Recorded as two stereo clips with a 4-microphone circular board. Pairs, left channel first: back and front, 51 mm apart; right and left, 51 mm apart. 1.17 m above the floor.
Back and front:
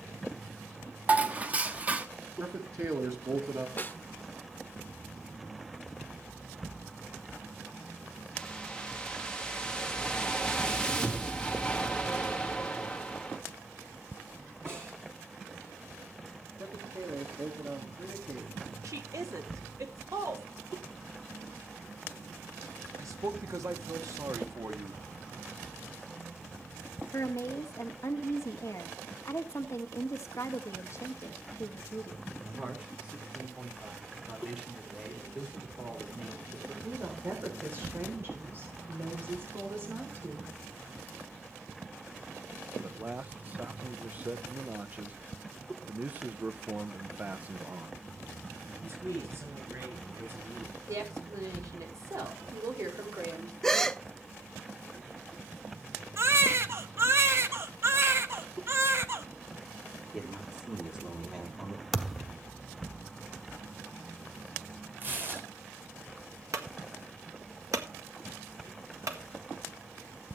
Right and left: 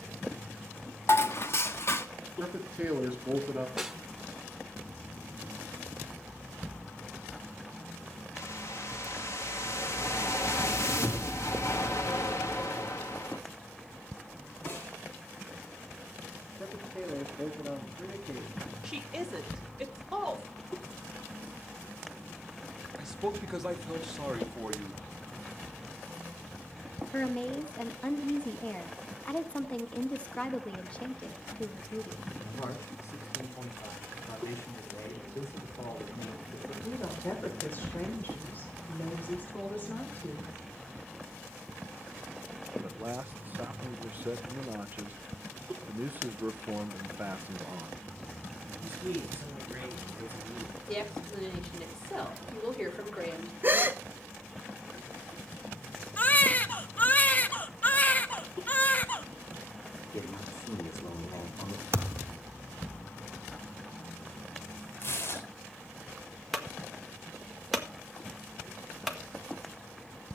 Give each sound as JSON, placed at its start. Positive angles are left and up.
{"t": 1.1, "sound": "dishes clattering", "azimuth_deg": -60, "distance_m": 1.1}
{"t": 2.4, "sound": "a man speaking", "azimuth_deg": 25, "distance_m": 1.9}
{"t": 3.8, "sound": "a snare drum", "azimuth_deg": 160, "distance_m": 0.9}
{"t": 8.3, "sound": "a whoosh", "azimuth_deg": -105, "distance_m": 1.7}
{"t": 14.7, "sound": "a snare drum", "azimuth_deg": -40, "distance_m": 7.0}
{"t": 16.6, "sound": "a man speaking", "azimuth_deg": -20, "distance_m": 2.0}
{"t": 18.8, "sound": "a woman speaking", "azimuth_deg": 10, "distance_m": 1.8}
{"t": 23.0, "sound": "a man speaking", "azimuth_deg": 10, "distance_m": 2.0}
{"t": 27.1, "sound": "a woman speaking", "azimuth_deg": -155, "distance_m": 1.5}
{"t": 32.4, "sound": "a man speaking", "azimuth_deg": -70, "distance_m": 4.5}
{"t": 36.8, "sound": "a woman speaking", "azimuth_deg": -40, "distance_m": 3.5}
{"t": 42.8, "sound": "a man speaking", "azimuth_deg": 45, "distance_m": 0.7}
{"t": 48.8, "sound": "a man speaking", "azimuth_deg": 35, "distance_m": 8.0}
{"t": 50.9, "sound": "a woman speaking", "azimuth_deg": -15, "distance_m": 3.5}
{"t": 53.6, "sound": "a gasp", "azimuth_deg": 105, "distance_m": 0.6}
{"t": 56.2, "sound": "a baby crying", "azimuth_deg": -35, "distance_m": 0.8}
{"t": 60.1, "sound": "a man speaking", "azimuth_deg": -75, "distance_m": 3.5}
{"t": 61.9, "sound": "a thud", "azimuth_deg": 85, "distance_m": 1.2}
{"t": 65.0, "sound": "tearing paper", "azimuth_deg": -55, "distance_m": 4.0}
{"t": 66.5, "sound": "a clunk", "azimuth_deg": 0, "distance_m": 1.7}